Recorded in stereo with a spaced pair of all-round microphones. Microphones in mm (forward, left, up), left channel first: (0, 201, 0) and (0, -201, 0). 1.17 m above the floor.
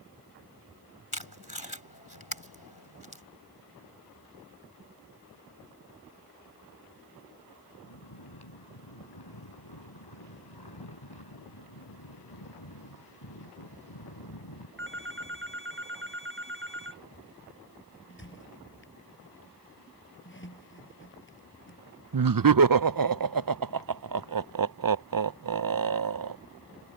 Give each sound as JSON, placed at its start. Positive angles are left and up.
{"t": 1.1, "sound": "tape being pulled", "side_deg": 65}
{"t": 7.8, "sound": "snoring", "side_deg": 80}
{"t": 14.8, "sound": "a phone ringing", "side_deg": -30}
{"t": 18.1, "sound": "a squeak", "side_deg": 30}
{"t": 22.1, "sound": "laughter", "side_deg": -55}